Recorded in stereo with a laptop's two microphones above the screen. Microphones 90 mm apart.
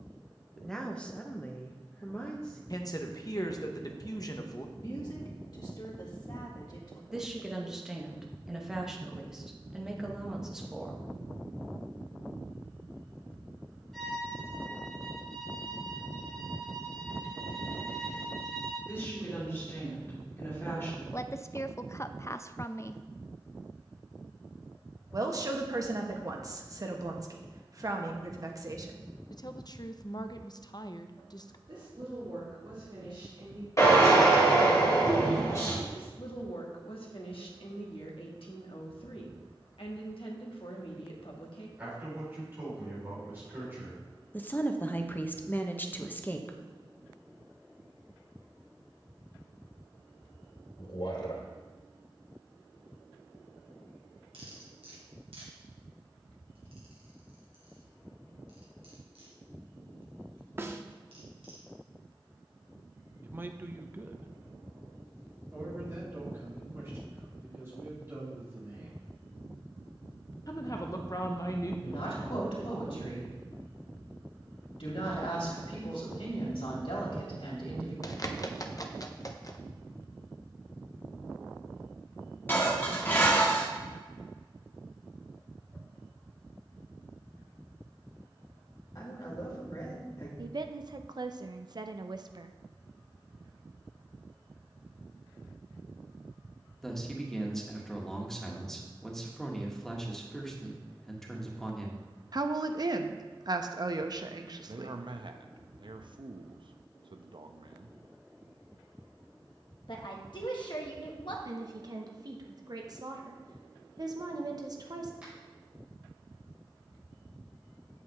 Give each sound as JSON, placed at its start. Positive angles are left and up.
{"t": 0.6, "sound": "a woman speaking", "side_deg": 0, "distance_m": 0.7}
{"t": 2.7, "sound": "a man speaking", "side_deg": 40, "distance_m": 0.7}
{"t": 4.8, "sound": "a woman speaking", "side_deg": 50, "distance_m": 1.9}
{"t": 7.1, "sound": "a woman speaking", "side_deg": -5, "distance_m": 0.9}
{"t": 13.9, "sound": "a violin", "side_deg": 0, "distance_m": 2.5}
{"t": 18.9, "sound": "a woman speaking", "side_deg": 25, "distance_m": 2.5}
{"t": 21.1, "sound": "a woman speaking", "side_deg": 30, "distance_m": 0.5}
{"t": 25.1, "sound": "a woman speaking", "side_deg": -40, "distance_m": 1.2}
{"t": 29.3, "sound": "a woman speaking", "side_deg": 45, "distance_m": 0.5}
{"t": 31.7, "sound": "a woman speaking", "side_deg": -65, "distance_m": 3.0}
{"t": 33.8, "sound": "a drill", "side_deg": 35, "distance_m": 2.0}
{"t": 35.9, "sound": "a woman speaking", "side_deg": 75, "distance_m": 1.5}
{"t": 41.8, "sound": "a man speaking", "side_deg": -25, "distance_m": 3.5}
{"t": 44.3, "sound": "a woman speaking", "side_deg": 20, "distance_m": 0.9}
{"t": 50.8, "sound": "a man speaking", "side_deg": 60, "distance_m": 3.0}
{"t": 54.3, "sound": "cutlery clinking", "side_deg": -85, "distance_m": 2.5}
{"t": 60.6, "sound": "a snare drum", "side_deg": -25, "distance_m": 0.7}
{"t": 63.2, "sound": "a man speaking", "side_deg": -25, "distance_m": 0.7}
{"t": 65.5, "sound": "a man speaking", "side_deg": -30, "distance_m": 3.0}
{"t": 70.5, "sound": "a woman speaking", "side_deg": 40, "distance_m": 0.7}
{"t": 71.8, "sound": "a woman speaking", "side_deg": 75, "distance_m": 2.5}
{"t": 78.0, "sound": "a bird", "side_deg": 40, "distance_m": 0.7}
{"t": 82.5, "sound": "dishes clattering", "side_deg": 25, "distance_m": 1.0}
{"t": 89.0, "sound": "a man speaking", "side_deg": 45, "distance_m": 1.9}
{"t": 90.4, "sound": "a woman speaking", "side_deg": -50, "distance_m": 0.5}
{"t": 96.8, "sound": "a man speaking", "side_deg": 5, "distance_m": 1.6}
{"t": 102.3, "sound": "a woman speaking", "side_deg": -50, "distance_m": 0.7}
{"t": 104.7, "sound": "a man speaking", "side_deg": -60, "distance_m": 0.7}
{"t": 109.9, "sound": "a woman speaking", "side_deg": 55, "distance_m": 1.5}
{"t": 111.5, "sound": "a woman speaking", "side_deg": -45, "distance_m": 1.0}
{"t": 115.2, "sound": "a finger snap", "side_deg": -15, "distance_m": 4.0}